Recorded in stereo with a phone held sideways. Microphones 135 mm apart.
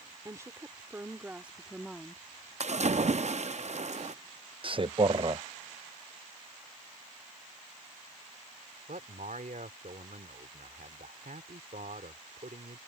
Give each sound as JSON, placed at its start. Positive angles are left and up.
{"t": 0.2, "sound": "a woman speaking", "side_deg": -25}
{"t": 2.6, "sound": "a splash", "side_deg": -55}
{"t": 4.6, "sound": "a man speaking", "side_deg": -40}
{"t": 8.9, "sound": "a man speaking", "side_deg": -75}